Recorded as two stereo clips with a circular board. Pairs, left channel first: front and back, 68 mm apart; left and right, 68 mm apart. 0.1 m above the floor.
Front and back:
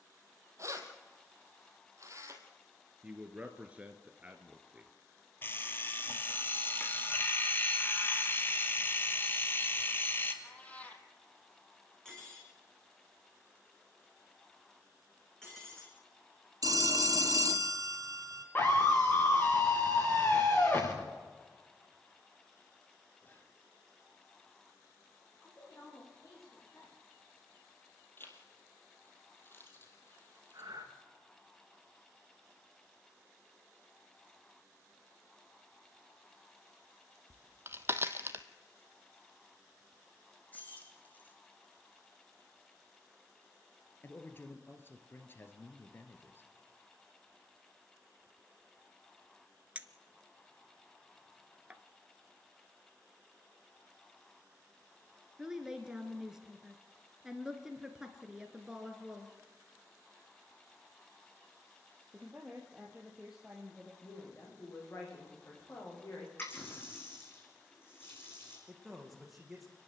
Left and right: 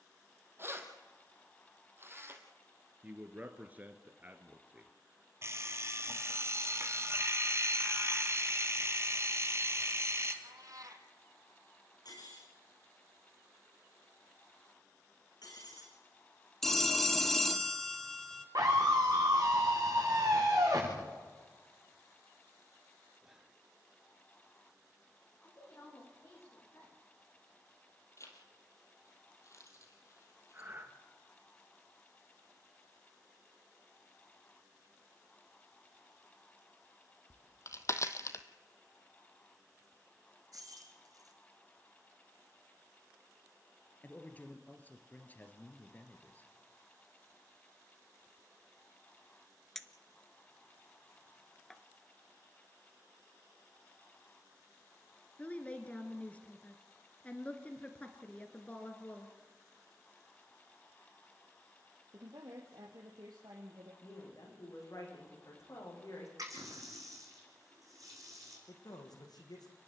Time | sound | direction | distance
0.6 | keys jangling | 140° right | 2.5 m
3.0 | a man speaking | 130° right | 1.4 m
5.4 | an alarm clock | 50° right | 1.7 m
10.4 | a cat meowing | 65° right | 1.6 m
12.1 | cutlery clinking | 80° left | 4 m
16.6 | a phone ringing | 175° left | 1.5 m
18.6 | a scream | 60° right | 7.5 m
23.2 | whispering | 10° right | 1.4 m
25.4 | a woman speaking | 45° left | 8.5 m
28.2 | a zipper | 55° left | 3 m
30.5 | breathing | 150° right | 3.5 m
37.3 | a crack | 130° left | 1.1 m
40.5 | keys jangling | 65° right | 3 m
44.0 | a man speaking | 40° left | 2 m
49.8 | a clink | 165° left | 0.7 m
55.4 | a woman speaking | 115° left | 1.7 m
62.1 | a woman speaking | 100° right | 2.5 m
64.0 | a woman speaking | 55° left | 7 m
66.4 | a running tap | 55° right | 4.5 m
68.7 | a man speaking | 90° left | 5 m